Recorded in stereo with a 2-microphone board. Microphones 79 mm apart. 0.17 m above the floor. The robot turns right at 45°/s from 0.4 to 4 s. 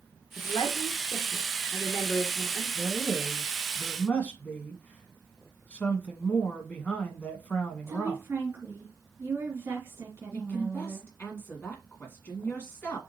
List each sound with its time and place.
0.4 s a woman speaking: 85° left, 2 m; by 2.6 s 175° right, 2 m
2.8 s a man speaking: 15° right, 1.2 m; by 8.2 s 40° left, 1.2 m
7.9 s a woman speaking: 35° right (ahead or behind), 1.8 m
10.3 s a woman speaking: 25° left (ahead or behind), 1.6 m